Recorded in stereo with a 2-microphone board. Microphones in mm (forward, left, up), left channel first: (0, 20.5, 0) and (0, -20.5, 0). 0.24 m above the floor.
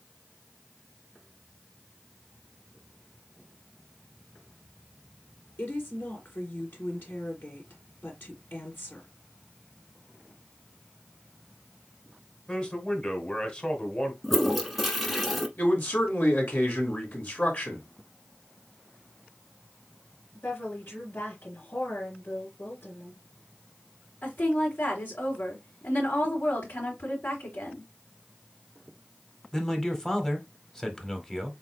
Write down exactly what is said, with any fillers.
It is not for you to interrogate, but to answer. There's the window where I saw the one... It would certainly occasion reconstruction. Beverly drew back in horror and bewilderment. A thing like that is over, and then all the world cannot put it back again. Then, my dear father, said Pinocchio,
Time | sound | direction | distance
5.6 | a woman speaking | 60° left (ahead or behind) | 3 m
12.5 | a man speaking | 25° left (ahead or behind) | 1.2 m
14.2 | a toilet flushing | 5° right (ahead or behind) | 1.1 m
15.6 | a man speaking | 50° left (ahead or behind) | 2.5 m
20.4 | a woman speaking | 60° left (ahead or behind) | 3 m
24.2 | a woman speaking | 60° left (ahead or behind) | 3 m
29.5 | a man speaking | 15° left (ahead or behind) | 1.0 m